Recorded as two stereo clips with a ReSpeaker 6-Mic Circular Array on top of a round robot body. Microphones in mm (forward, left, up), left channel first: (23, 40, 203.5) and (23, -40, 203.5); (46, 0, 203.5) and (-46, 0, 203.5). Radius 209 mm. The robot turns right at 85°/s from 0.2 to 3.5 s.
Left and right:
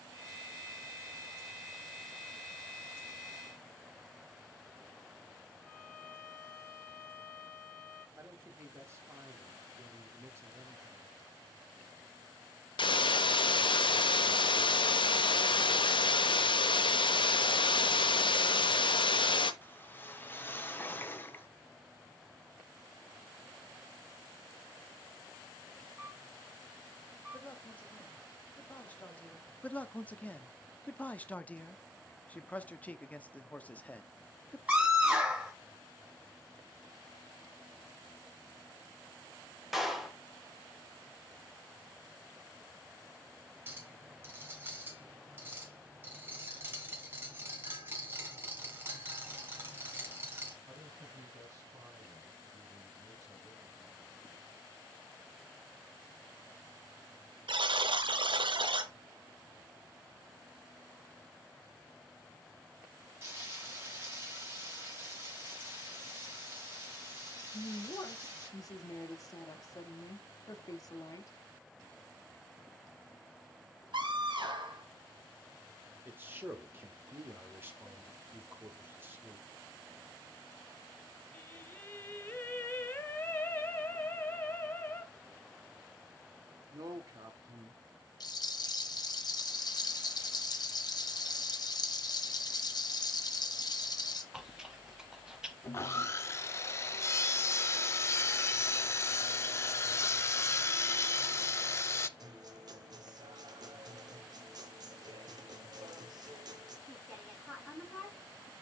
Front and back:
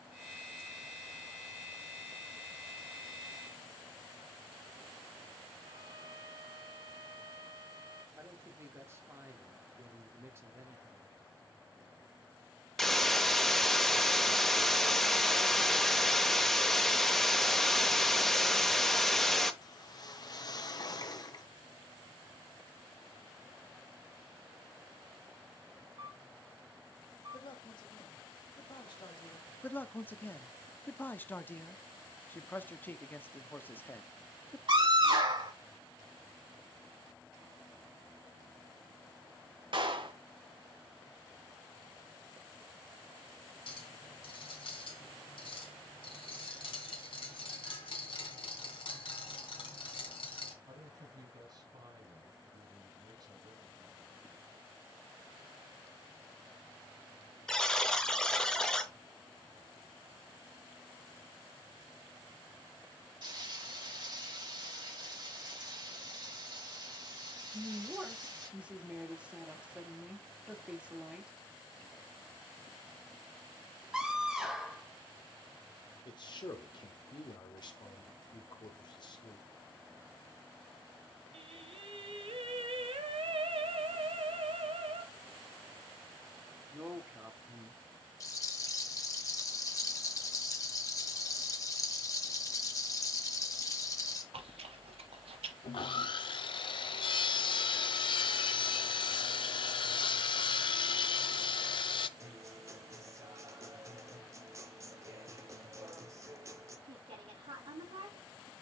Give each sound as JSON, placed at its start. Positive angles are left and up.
{"t": 5.6, "sound": "a violin", "azimuth_deg": 170, "distance_m": 4.0}
{"t": 8.2, "sound": "a man speaking", "azimuth_deg": -130, "distance_m": 1.8}
{"t": 12.8, "sound": "a hiss", "azimuth_deg": 85, "distance_m": 1.0}
{"t": 19.6, "sound": "a whoosh", "azimuth_deg": 30, "distance_m": 1.1}
{"t": 26.0, "sound": "a camera shutter", "azimuth_deg": -155, "distance_m": 2.0}
{"t": 27.3, "sound": "a man speaking", "azimuth_deg": 25, "distance_m": 2.0}
{"t": 29.6, "sound": "a man speaking", "azimuth_deg": 40, "distance_m": 1.0}
{"t": 34.7, "sound": "a scream", "azimuth_deg": -160, "distance_m": 4.5}
{"t": 39.7, "sound": "a clap", "azimuth_deg": -175, "distance_m": 1.5}
{"t": 43.7, "sound": "a clink", "azimuth_deg": -25, "distance_m": 2.0}
{"t": 50.6, "sound": "a man speaking", "azimuth_deg": -140, "distance_m": 4.5}
{"t": 57.5, "sound": "a buzzer", "azimuth_deg": -85, "distance_m": 1.3}
{"t": 63.2, "sound": "frying", "azimuth_deg": -150, "distance_m": 4.0}
{"t": 67.5, "sound": "a woman speaking", "azimuth_deg": 105, "distance_m": 1.4}
{"t": 73.9, "sound": "a scream", "azimuth_deg": -100, "distance_m": 2.0}
{"t": 76.0, "sound": "a man speaking", "azimuth_deg": -30, "distance_m": 1.6}
{"t": 81.3, "sound": "singing", "azimuth_deg": 155, "distance_m": 0.8}
{"t": 86.7, "sound": "a man speaking", "azimuth_deg": -115, "distance_m": 1.5}
{"t": 88.2, "sound": "a rattle", "azimuth_deg": 55, "distance_m": 1.1}
{"t": 94.3, "sound": "chewing", "azimuth_deg": -170, "distance_m": 0.7}
{"t": 95.6, "sound": "sawing", "azimuth_deg": 30, "distance_m": 0.5}
{"t": 102.2, "sound": "a guitar", "azimuth_deg": -125, "distance_m": 1.0}
{"t": 106.9, "sound": "a woman speaking", "azimuth_deg": -170, "distance_m": 4.5}